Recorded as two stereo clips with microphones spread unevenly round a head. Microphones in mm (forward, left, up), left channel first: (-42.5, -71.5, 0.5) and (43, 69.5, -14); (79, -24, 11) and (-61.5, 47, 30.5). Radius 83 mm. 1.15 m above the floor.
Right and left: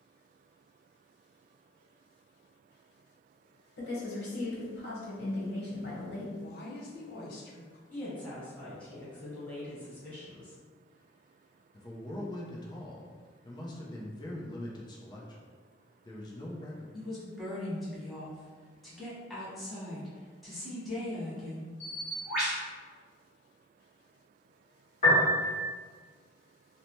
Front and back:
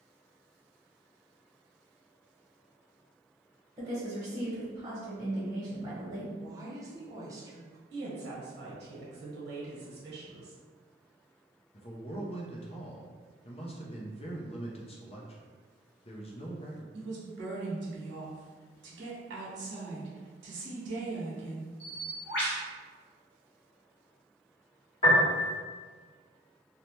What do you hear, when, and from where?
3.8 s a woman speaking: 135° right, 0.9 m
6.3 s a woman speaking: 135° right, 0.6 m
7.9 s a woman speaking: 155° left, 1.3 m
11.7 s a man speaking: 60° right, 0.6 m
16.9 s a woman speaking: 150° left, 1.1 m
21.8 s a bird: 25° right, 1.4 m
25.0 s a piano: 70° right, 1.2 m